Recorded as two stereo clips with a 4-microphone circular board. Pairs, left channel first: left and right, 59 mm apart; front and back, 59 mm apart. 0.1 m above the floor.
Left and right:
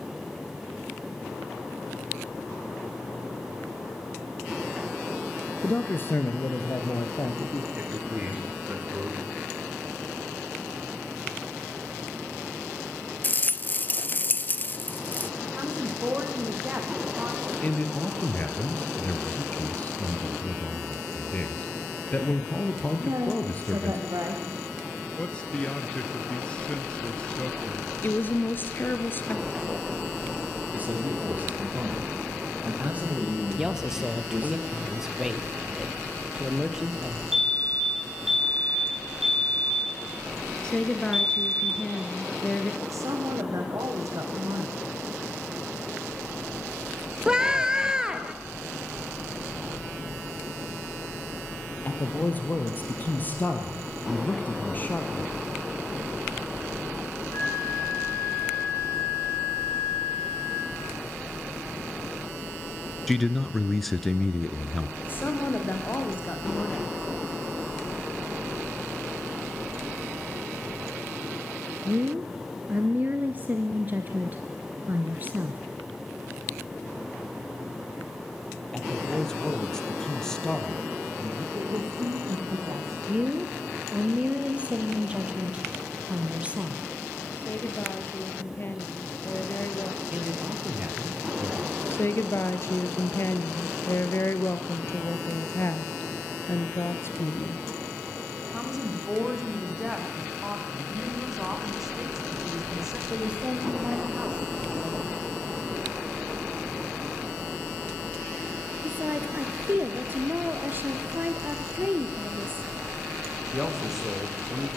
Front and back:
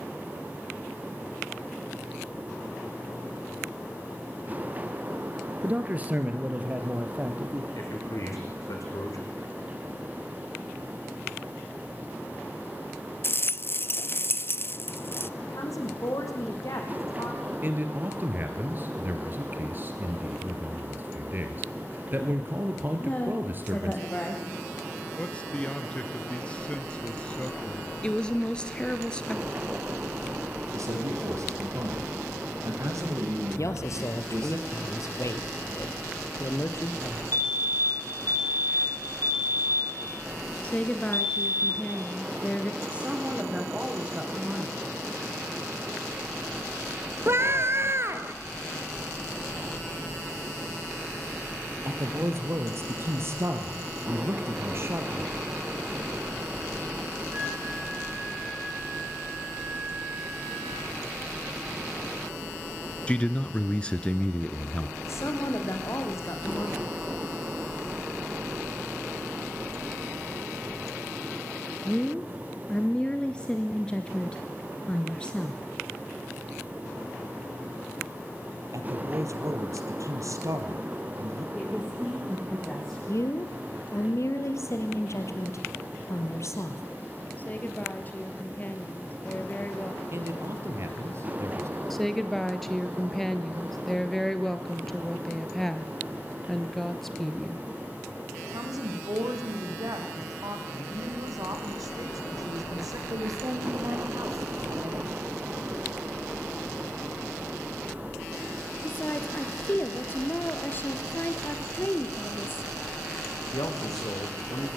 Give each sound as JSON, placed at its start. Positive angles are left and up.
{"t": 5.6, "sound": "a man speaking", "azimuth_deg": 130, "distance_m": 1.5}
{"t": 7.7, "sound": "a man speaking", "azimuth_deg": -25, "distance_m": 6.0}
{"t": 13.2, "sound": "a rattle", "azimuth_deg": 40, "distance_m": 0.5}
{"t": 15.4, "sound": "a woman speaking", "azimuth_deg": -20, "distance_m": 6.0}
{"t": 17.6, "sound": "a man speaking", "azimuth_deg": 140, "distance_m": 2.0}
{"t": 23.0, "sound": "a woman speaking", "azimuth_deg": -60, "distance_m": 6.5}
{"t": 25.2, "sound": "a man speaking", "azimuth_deg": 45, "distance_m": 1.3}
{"t": 28.0, "sound": "a woman speaking", "azimuth_deg": 65, "distance_m": 1.6}
{"t": 30.7, "sound": "a man speaking", "azimuth_deg": -150, "distance_m": 5.5}
{"t": 33.6, "sound": "a man speaking", "azimuth_deg": -10, "distance_m": 2.5}
{"t": 37.3, "sound": "a fire alarm", "azimuth_deg": -170, "distance_m": 7.5}
{"t": 40.6, "sound": "a woman speaking", "azimuth_deg": 35, "distance_m": 1.5}
{"t": 42.8, "sound": "a woman speaking", "azimuth_deg": -110, "distance_m": 6.0}
{"t": 47.3, "sound": "a scream", "azimuth_deg": -160, "distance_m": 1.7}
{"t": 51.9, "sound": "a man speaking", "azimuth_deg": 145, "distance_m": 2.5}
{"t": 57.3, "sound": "a flute", "azimuth_deg": 110, "distance_m": 9.0}
{"t": 63.1, "sound": "a man speaking", "azimuth_deg": 10, "distance_m": 1.1}
{"t": 65.0, "sound": "a woman speaking", "azimuth_deg": 35, "distance_m": 5.5}
{"t": 71.8, "sound": "a woman speaking", "azimuth_deg": -60, "distance_m": 1.3}
{"t": 78.7, "sound": "a man speaking", "azimuth_deg": 170, "distance_m": 2.5}
{"t": 81.5, "sound": "a woman speaking", "azimuth_deg": -80, "distance_m": 5.0}
{"t": 83.1, "sound": "a woman speaking", "azimuth_deg": -25, "distance_m": 3.0}
{"t": 87.4, "sound": "a woman speaking", "azimuth_deg": 55, "distance_m": 2.5}
{"t": 90.1, "sound": "a man speaking", "azimuth_deg": -150, "distance_m": 2.5}
{"t": 91.9, "sound": "a woman speaking", "azimuth_deg": 85, "distance_m": 1.7}
{"t": 98.4, "sound": "a woman speaking", "azimuth_deg": -170, "distance_m": 5.5}
{"t": 103.1, "sound": "a woman speaking", "azimuth_deg": -160, "distance_m": 4.5}
{"t": 108.8, "sound": "a woman speaking", "azimuth_deg": -45, "distance_m": 2.0}
{"t": 113.5, "sound": "a man speaking", "azimuth_deg": -5, "distance_m": 6.0}